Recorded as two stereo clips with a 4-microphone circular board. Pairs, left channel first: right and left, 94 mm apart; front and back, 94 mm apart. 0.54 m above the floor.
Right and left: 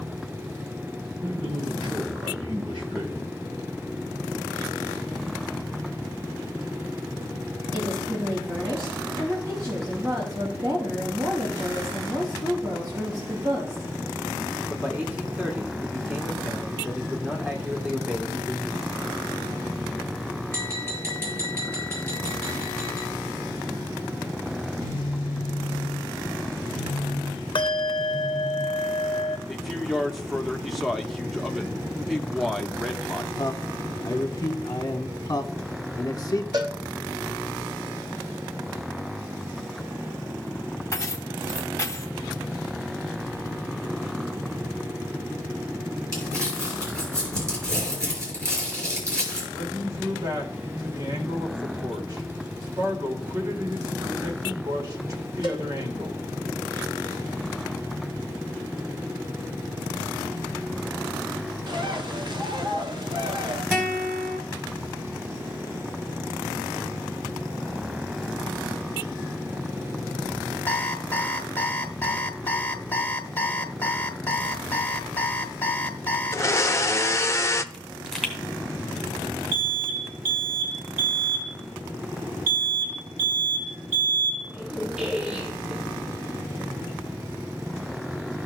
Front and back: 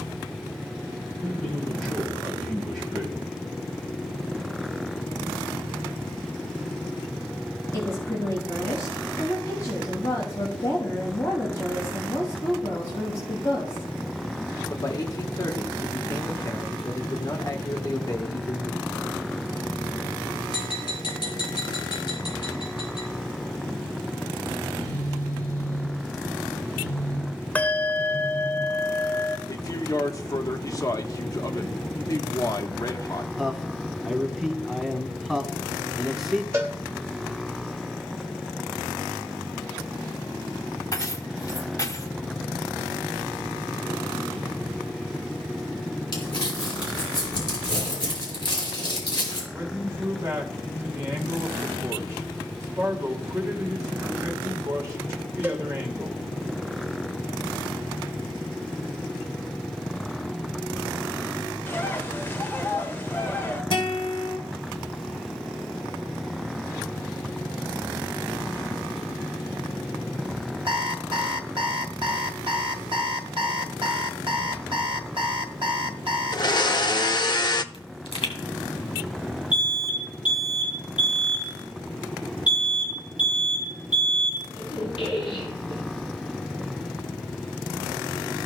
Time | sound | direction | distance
1.2 | a man speaking | 80° left | 3 m
7.7 | a woman speaking | 50° left | 3 m
14.7 | a man speaking | 25° left | 1.4 m
20.5 | tapping | 30° left | 7 m
24.6 | a phone buzzing | 110° left | 4 m
27.6 | a bell | 75° right | 0.7 m
29.5 | a man speaking | straight ahead | 0.9 m
33.4 | a man speaking | 100° right | 1.2 m
36.5 | a cowbell | 120° left | 1.8 m
40.9 | keys jangling | 40° right | 0.8 m
46.1 | crumpling | 35° left | 5 m
49.5 | a man speaking | 125° left | 2.5 m
55.4 | a cowbell | 110° left | 1.4 m
61.7 | a bird | 65° left | 1.3 m
63.7 | a guitar | 15° left | 4 m
70.7 | an alarm clock | 160° right | 1.3 m
76.3 | a blender | 35° right | 0.6 m
77.7 | a pop | 5° left | 2.5 m
79.5 | an alarm | 30° left | 4.5 m
84.5 | a squeak | 15° left | 6.5 m